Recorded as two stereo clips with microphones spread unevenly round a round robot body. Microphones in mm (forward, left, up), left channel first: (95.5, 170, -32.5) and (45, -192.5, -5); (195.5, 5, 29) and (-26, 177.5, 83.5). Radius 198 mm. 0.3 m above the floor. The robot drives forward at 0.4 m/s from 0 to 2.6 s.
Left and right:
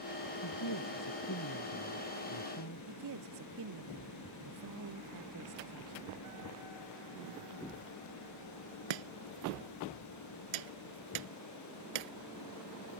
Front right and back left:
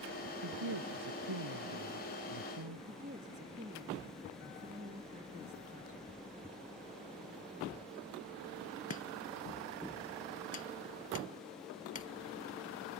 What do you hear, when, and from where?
0.4 s a woman speaking: 135° left; by 2.8 s 140° left
2.9 s a woman speaking: 145° right
8.9 s chopping: 100° right